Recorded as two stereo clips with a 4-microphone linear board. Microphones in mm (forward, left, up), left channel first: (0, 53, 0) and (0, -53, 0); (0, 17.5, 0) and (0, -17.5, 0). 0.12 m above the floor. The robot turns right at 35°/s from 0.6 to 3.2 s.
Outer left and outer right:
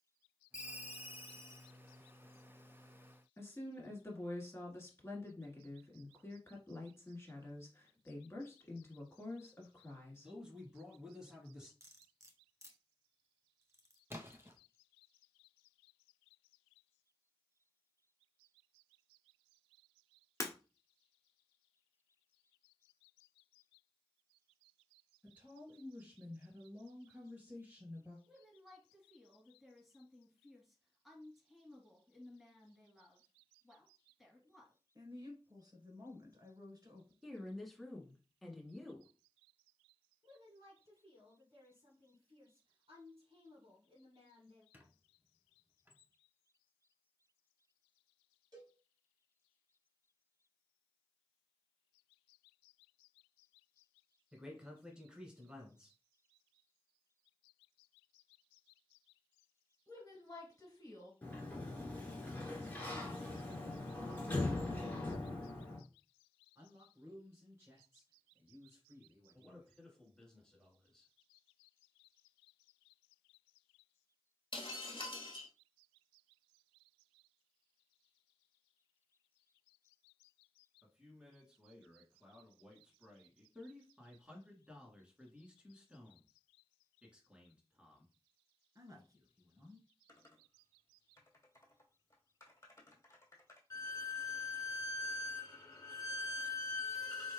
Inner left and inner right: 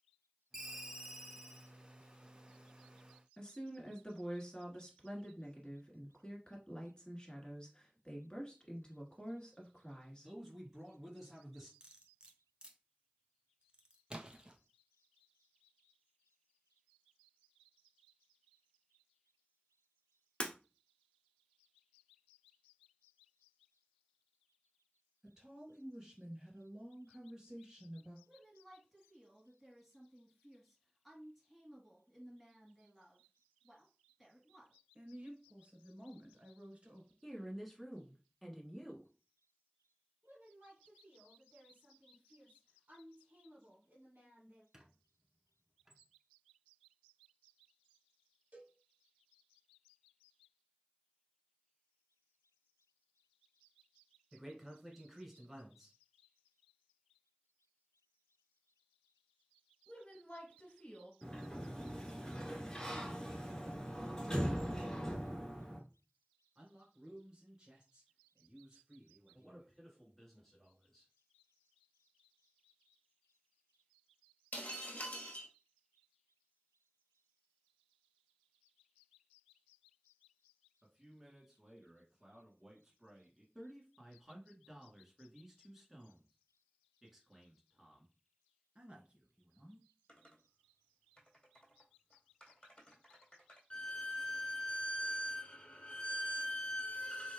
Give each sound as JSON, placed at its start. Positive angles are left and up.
{"t": 0.5, "sound": "a ringtone", "side_deg": -10, "distance_m": 0.6}
{"t": 3.4, "sound": "a woman speaking", "side_deg": 25, "distance_m": 1.3}
{"t": 10.2, "sound": "a man speaking", "side_deg": -5, "distance_m": 1.9}
{"t": 11.8, "sound": "cutlery clinking", "side_deg": -30, "distance_m": 0.8}
{"t": 14.1, "sound": "a splash", "side_deg": -25, "distance_m": 0.6}
{"t": 20.4, "sound": "breaking glass", "side_deg": 30, "distance_m": 0.9}
{"t": 25.2, "sound": "a woman speaking", "side_deg": -20, "distance_m": 1.9}
{"t": 28.3, "sound": "a woman speaking", "side_deg": 0, "distance_m": 1.7}
{"t": 35.0, "sound": "a woman speaking", "side_deg": -35, "distance_m": 1.4}
{"t": 37.2, "sound": "a woman speaking", "side_deg": 0, "distance_m": 1.0}
{"t": 40.2, "sound": "a woman speaking", "side_deg": -55, "distance_m": 1.9}
{"t": 44.7, "sound": "a squeak", "side_deg": -20, "distance_m": 0.7}
{"t": 48.5, "sound": "a cowbell", "side_deg": -45, "distance_m": 2.5}
{"t": 54.3, "sound": "a man speaking", "side_deg": -10, "distance_m": 1.2}
{"t": 59.9, "sound": "a woman speaking", "side_deg": 35, "distance_m": 1.7}
{"t": 61.2, "sound": "a sliding door", "side_deg": 20, "distance_m": 1.4}
{"t": 66.5, "sound": "a man speaking", "side_deg": -25, "distance_m": 1.4}
{"t": 69.3, "sound": "a man speaking", "side_deg": 5, "distance_m": 1.7}
{"t": 74.5, "sound": "breaking glass", "side_deg": 50, "distance_m": 1.2}
{"t": 80.8, "sound": "a man speaking", "side_deg": -10, "distance_m": 1.1}
{"t": 83.5, "sound": "a man speaking", "side_deg": -10, "distance_m": 1.2}
{"t": 88.8, "sound": "a man speaking", "side_deg": -35, "distance_m": 1.7}
{"t": 90.1, "sound": "typing on a keyboard", "side_deg": 30, "distance_m": 1.4}
{"t": 93.7, "sound": "a violin", "side_deg": 35, "distance_m": 1.0}